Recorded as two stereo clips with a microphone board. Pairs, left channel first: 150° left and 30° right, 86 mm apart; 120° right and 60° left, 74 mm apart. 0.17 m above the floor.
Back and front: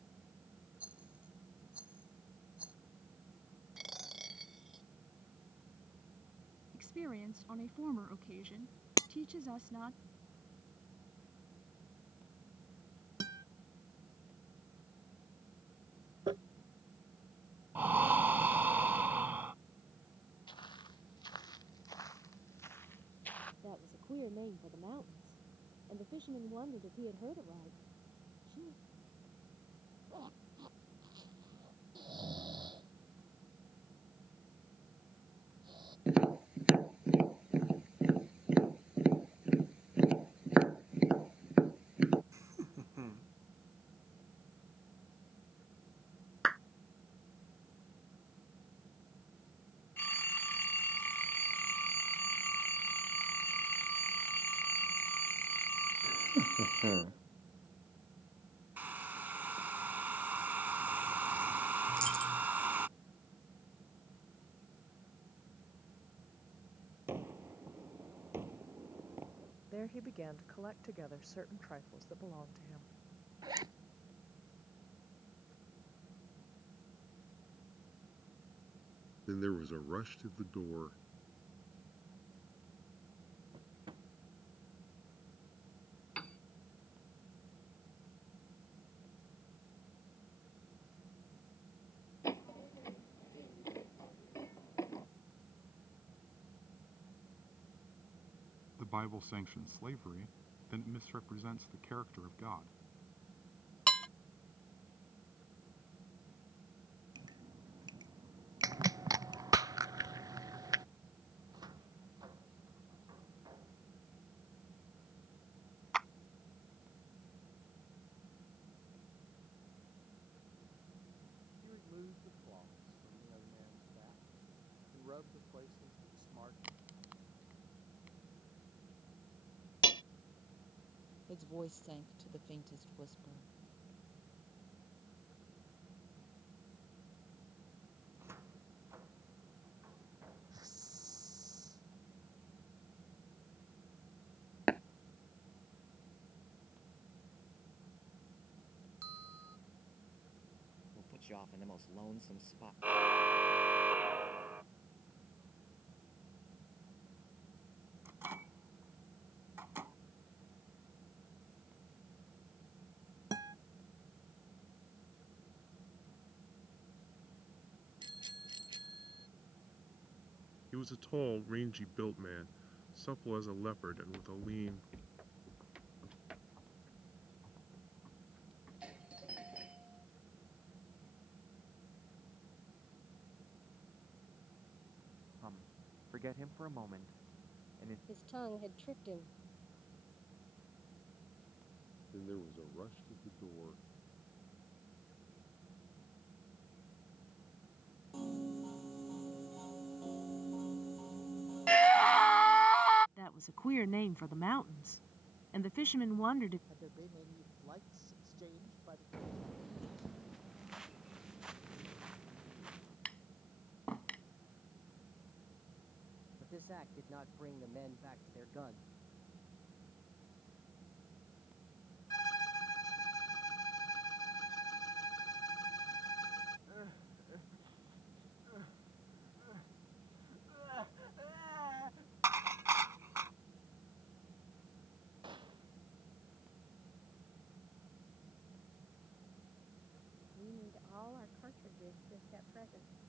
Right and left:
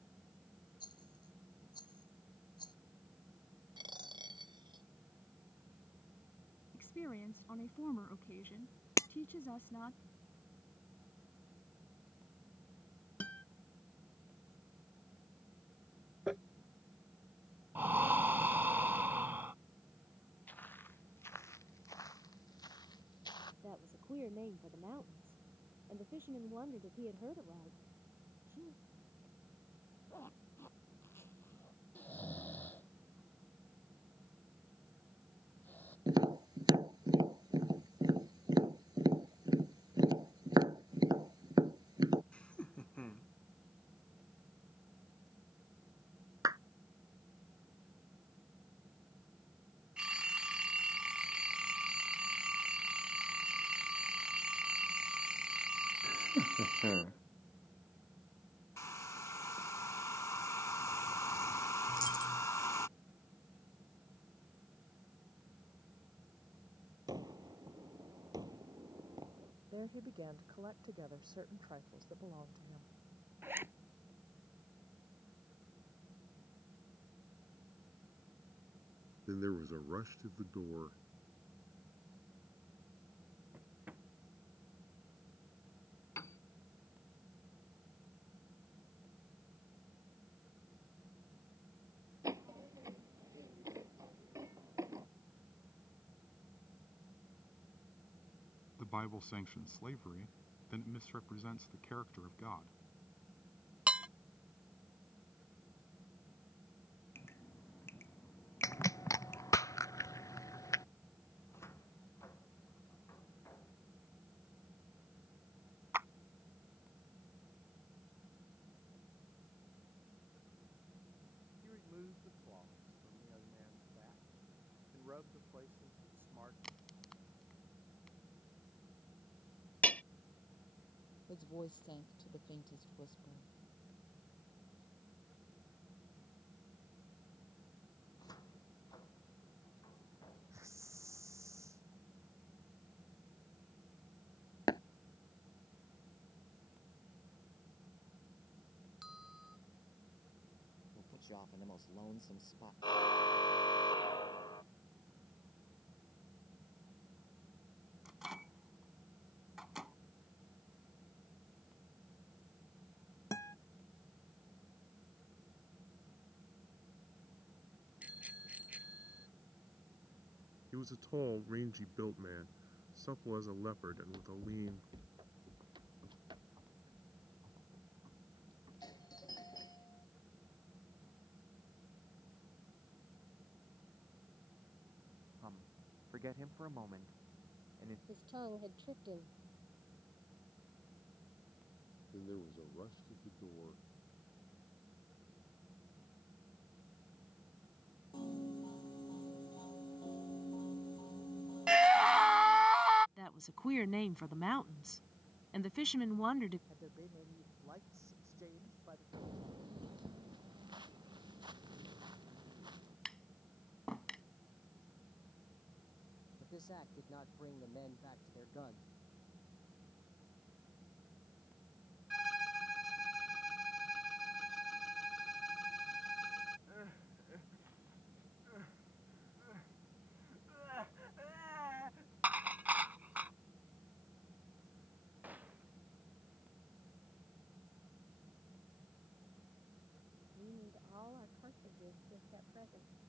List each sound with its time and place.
0.8 s a rattle: 105° right
3.8 s a dropped coin: 55° left
6.7 s a woman speaking: 95° right
9.0 s breaking glass: 165° right
13.2 s a guitar: 55° right
16.3 s crumpling: 20° right
17.8 s breathing: 20° left
20.5 s footsteps: 170° left; by 23.5 s 135° right
23.6 s a woman speaking: straight ahead
30.1 s a zipper: 65° right
31.9 s snoring: 55° right
36.1 s tapping: 50° left
42.3 s laughter: 55° right
46.4 s a clap: 65° left
50.0 s a phone ringing: 125° left
56.0 s laughter: 60° right
58.8 s a hair dryer: 90° right
61.9 s a dropped coin: 130° right
67.1 s a gunshot: 30° left
69.7 s a woman speaking: 60° left
73.4 s a zipper: 5° left
79.3 s a man speaking: 60° left
83.5 s a drawer: 10° right
86.2 s a piano: 140° right
92.2 s a door slam: 100° left
98.8 s a man speaking: 70° right
103.9 s dishes clattering: 95° left
107.2 s dripping: 60° right
108.6 s a pop: 75° right
111.4 s a cupboard door: 65° right
115.9 s a clap: 70° left
121.6 s a man speaking: 5° right
126.6 s a crack: 50° right
129.8 s hammering: 170° left
131.3 s a woman speaking: 120° right
138.0 s a cupboard door: 90° right
140.5 s a hiss: 10° left
144.7 s tapping: 135° right
149.0 s a bell: 25° right
150.9 s a man speaking: 135° right
152.8 s a car horn: 100° right
158.1 s a microwave: 15° right
163.3 s a guitar: 70° right
168.0 s a bicycle bell: 10° right
170.7 s a man speaking: 55° left
173.9 s running footsteps: 45° left; by 179.5 s 55° left
178.8 s a doorbell: 105° right
185.4 s a man speaking: 20° left
188.1 s a woman speaking: 70° left
192.1 s a man speaking: 140° right
198.1 s a piano: 120° right
201.7 s a scream: 110° left
203.2 s a woman speaking: 160° left
206.7 s a man speaking: 10° left
209.1 s footsteps: 70° left; by 212.9 s 50° left
213.1 s tapping: straight behind
216.4 s a man speaking: 100° right
222.1 s a violin: 145° left
226.7 s crying: straight ahead
232.2 s dishes clattering: 5° left
235.2 s a gunshot: 10° right
240.3 s a woman speaking: 40° left